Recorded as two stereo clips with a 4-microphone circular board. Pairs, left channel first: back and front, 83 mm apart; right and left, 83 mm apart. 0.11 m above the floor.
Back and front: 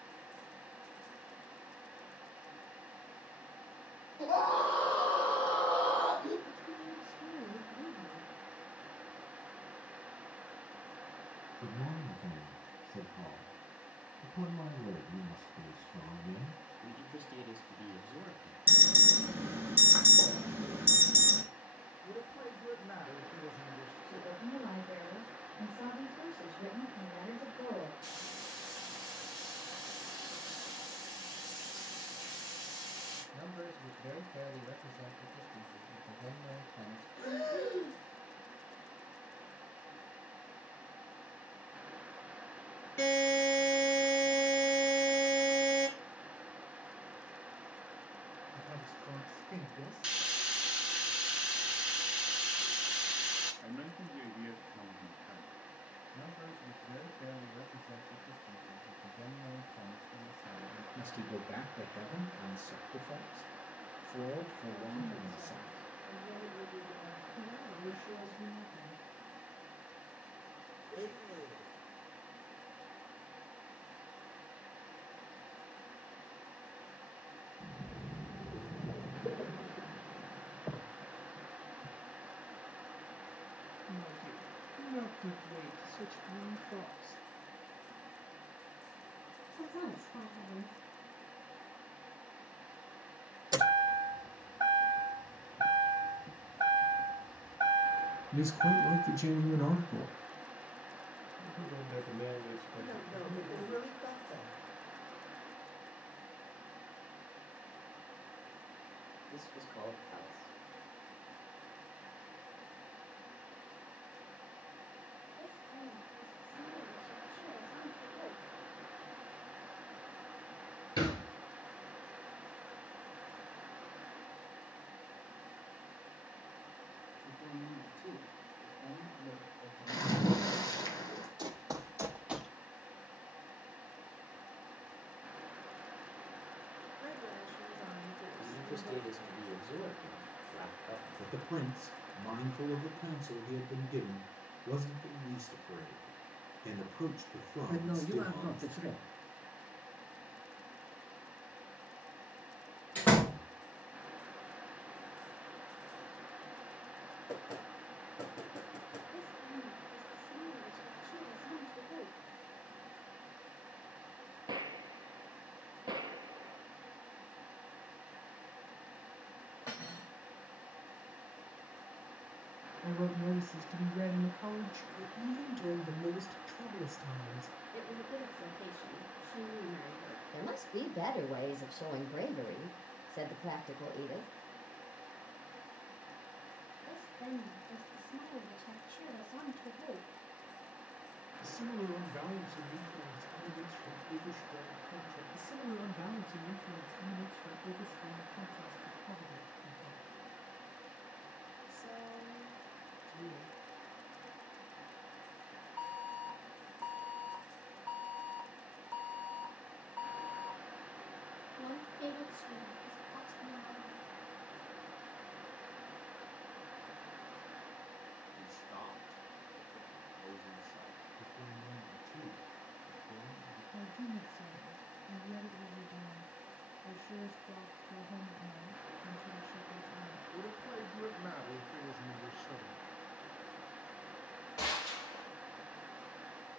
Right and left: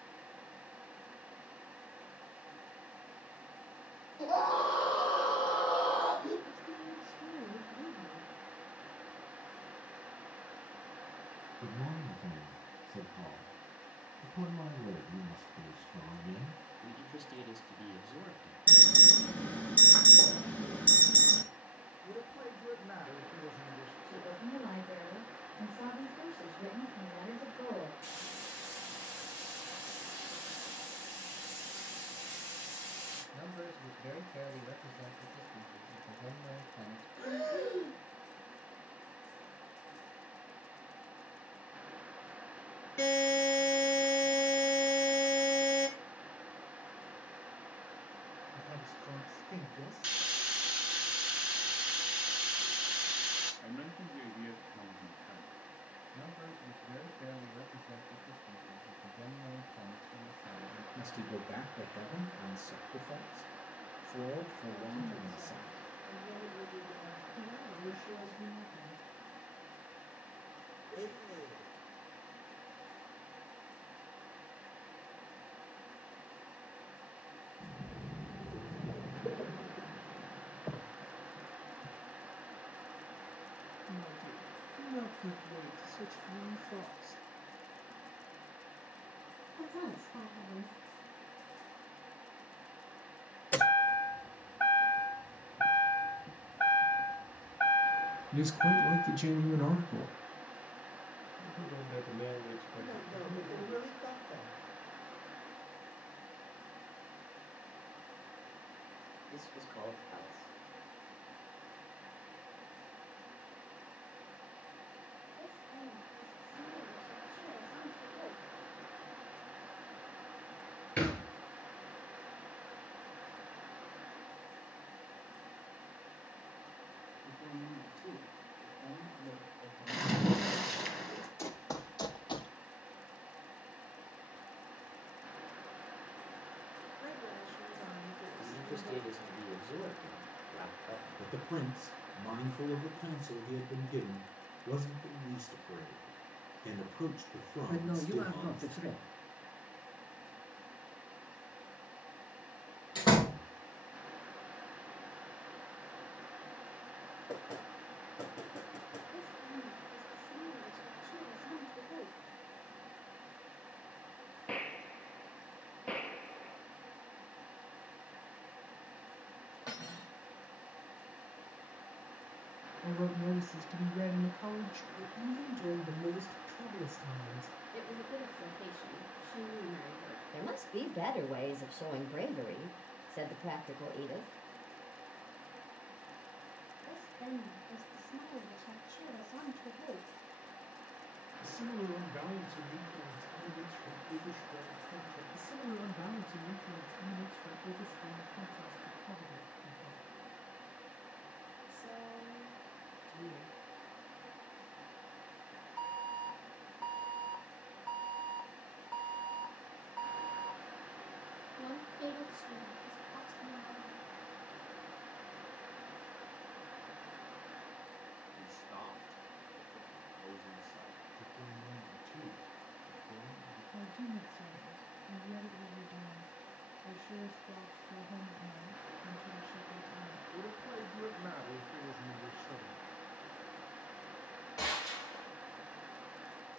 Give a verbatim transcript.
"Good morning, Jane," said Paul. "Upon my word, you must be a strong man." "We interested is to be absorbed in." "Would a play good matter if there was English too?" "I opened the library and saw these verses written in letters of gold." Numbers which very fairly represent the distances of the then-known planets. That is called Sphinx. I mentioned the idea of counting time. Numbers which very fairly represent the distances of the then-known planets from the sun. Must he go back to heaven on sacrifice? Four for wanting in sight. And what it will be done here will sure as be nothing. My dear, do not give way to such gloomy thoughts. What's else, Father? It is quite like the genuine article. People don't make a man waste pressure. No, no, but they really thought that. This was called Alice. This poem has symbols of cheers on for good. Before number two, the poem lyric of John. Red rations on horse. The interested is to be absorbed in black pepper. But the prince, mindful of the counsel he had been given, wasn't the least afraid, and approached the throne. But no, you are not afraid. This poem has symbols of cheers on for good. I wrote notices to be read in the college, even during the most troublous times. It was a good flirtation. She knew Mary Wood. There must be better ways of showing bravery, said the practical Edith. This then is the symbols that cheer us on for good. A similar unbalancing influence emanates from overstrong contrast. A similar unbalancing influence emanates from overstrong contrast with poverty and heart. So weird. One favorite student is absent-minded. He stopped and looked at the imposing sight. Before number two, the form of the... I do make songs, and yet it will be done. As sure as flocks go home at night, and to the shepherd's inn. Would a play good matter if there was an English setting?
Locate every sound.
4.2 s a scream: 120° right, 5.5 m; by 6.4 s 110° right, 4.5 m
6.5 s a woman speaking: 120° right, 3 m
11.6 s a man speaking: 170° right, 1.9 m
16.8 s a man speaking: 10° right, 1.1 m
18.7 s an alarm: 35° right, 0.9 m
22.0 s a man speaking: 165° right, 1.6 m
24.0 s a woman speaking: 135° right, 6 m
28.0 s frying: 150° right, 6.5 m
33.3 s a man speaking: 25° right, 1.8 m
37.2 s breathing: 140° right, 1.9 m
43.0 s a buzzer: 135° right, 2.5 m
48.5 s a man speaking: 65° right, 2 m
50.0 s frying: 45° left, 1.0 m
53.6 s a man speaking: 45° right, 1.2 m
56.1 s a man speaking: 150° left, 1.3 m
61.0 s a man speaking: 125° right, 2 m
64.7 s a woman speaking: 125° right, 5 m
67.4 s a woman speaking: 160° right, 2.5 m
70.9 s a blender: 55° right, 1.6 m
77.6 s a splash: 125° right, 1.0 m
83.9 s a woman speaking: 110° right, 1.8 m
89.6 s a woman speaking: 155° right, 3.5 m
93.5 s a chime: 25° right, 0.6 m
98.3 s a man speaking: 175° right, 2.0 m
101.4 s a man speaking: 40° right, 2 m
102.7 s a man speaking: 120° right, 5.5 m
109.3 s a man speaking: 135° right, 5 m
115.4 s a woman speaking: 115° right, 4.5 m
121.0 s a thud: 160° right, 3.5 m
127.2 s a man speaking: 120° right, 4.5 m
129.9 s a splash: 175° right, 1.9 m
131.4 s running footsteps: 35° right, 1.2 m; by 132.5 s 95° right, 0.7 m
137.0 s a woman speaking: 50° right, 2 m
138.4 s a man speaking: 145° right, 3 m
141.2 s a man speaking: 35° right, 3 m
147.7 s a man speaking: 45° right, 1.3 m
152.9 s a door slam: 110° right, 2.5 m
157.3 s knocking: 135° right, 2 m
159.1 s a woman speaking: 135° right, 4.5 m
164.5 s a gunshot: 15° right, 0.5 m
169.7 s cutlery clinking: 130° right, 3 m
172.8 s a woman speaking: 45° right, 2 m
174.9 s a woman speaking: 90° left, 1.4 m
177.7 s a woman speaking: 140° right, 1.8 m
180.3 s a woman speaking: 150° right, 2.5 m
186.9 s a woman speaking: 115° right, 2.5 m
191.4 s a man speaking: 30° left, 1.2 m
195.3 s a man speaking: 115° right, 3 m
201.7 s a woman speaking: 150° right, 2 m
205.8 s an alarm: 35° right, 0.8 m
211.6 s a woman speaking: 115° right, 4 m
218.4 s a man speaking: 135° right, 4.5 m
221.2 s a man speaking: 175° left, 1.3 m
223.7 s a woman speaking: 155° left, 1.5 m
230.3 s a man speaking: 85° left, 1.1 m
234.6 s a gunshot: 135° right, 4 m